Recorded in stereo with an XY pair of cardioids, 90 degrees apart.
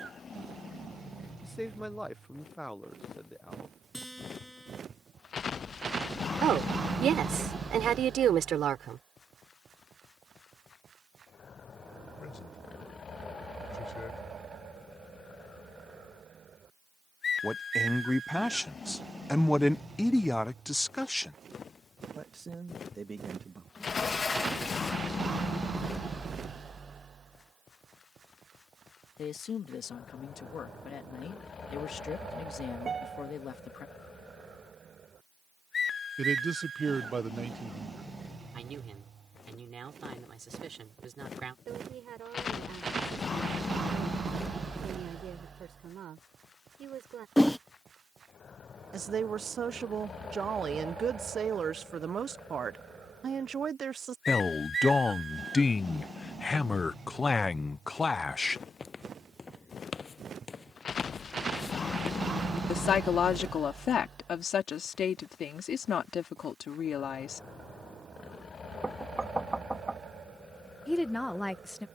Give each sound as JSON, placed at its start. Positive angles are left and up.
{"t": 1.4, "sound": "a man speaking", "azimuth_deg": 5}
{"t": 3.9, "sound": "a guitar", "azimuth_deg": 0}
{"t": 6.4, "sound": "a woman speaking", "azimuth_deg": -70}
{"t": 12.2, "sound": "a man speaking", "azimuth_deg": 55}
{"t": 17.4, "sound": "a man speaking", "azimuth_deg": 10}
{"t": 22.1, "sound": "a man speaking", "azimuth_deg": -35}
{"t": 23.8, "sound": "a sliding door", "azimuth_deg": 40}
{"t": 29.2, "sound": "a man speaking", "azimuth_deg": 65}
{"t": 32.9, "sound": "a guitar", "azimuth_deg": -45}
{"t": 36.2, "sound": "a man speaking", "azimuth_deg": -40}
{"t": 38.5, "sound": "a man speaking", "azimuth_deg": -50}
{"t": 41.6, "sound": "a woman speaking", "azimuth_deg": -70}
{"t": 47.4, "sound": "a whoosh", "azimuth_deg": 5}
{"t": 48.9, "sound": "a woman speaking", "azimuth_deg": -50}
{"t": 54.3, "sound": "a man speaking", "azimuth_deg": 35}
{"t": 58.8, "sound": "footsteps", "azimuth_deg": 40}
{"t": 62.7, "sound": "a woman speaking", "azimuth_deg": 65}
{"t": 68.8, "sound": "knocking", "azimuth_deg": -15}
{"t": 70.9, "sound": "a woman speaking", "azimuth_deg": 10}